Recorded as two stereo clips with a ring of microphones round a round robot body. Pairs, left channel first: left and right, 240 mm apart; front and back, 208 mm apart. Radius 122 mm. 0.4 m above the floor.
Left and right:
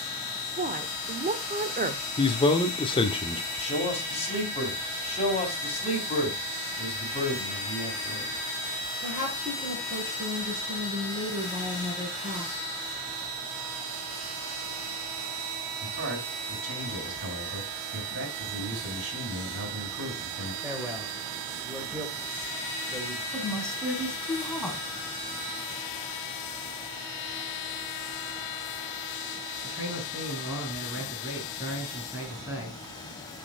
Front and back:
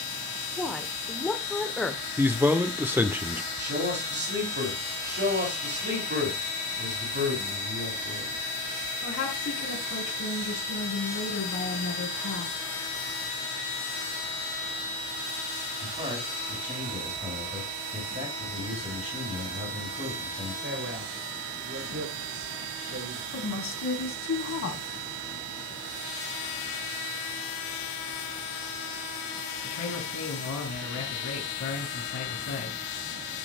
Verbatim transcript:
Why, what on earth? These violent dissensions. Show us the sleeper. Show us the sleeper. Is the burden of the upright. Perhaps we can approach the understanding later by another path. First, the changes, however, the effect of the use of machinery and other improvements. Farewell. Your gifts. The mustard is too hot. The train was being blown at a rapid rate, jarring from side to side.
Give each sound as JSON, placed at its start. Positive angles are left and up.
{"t": 0.6, "sound": "a woman speaking", "azimuth_deg": -85, "distance_m": 1.0}
{"t": 2.2, "sound": "a man speaking", "azimuth_deg": 115, "distance_m": 0.9}
{"t": 3.6, "sound": "a man speaking", "azimuth_deg": 155, "distance_m": 3.5}
{"t": 9.0, "sound": "a woman speaking", "azimuth_deg": -15, "distance_m": 5.0}
{"t": 15.8, "sound": "a man speaking", "azimuth_deg": -120, "distance_m": 3.0}
{"t": 20.6, "sound": "a man speaking", "azimuth_deg": -170, "distance_m": 1.9}
{"t": 23.3, "sound": "a woman speaking", "azimuth_deg": 5, "distance_m": 3.0}
{"t": 29.6, "sound": "a man speaking", "azimuth_deg": -10, "distance_m": 4.0}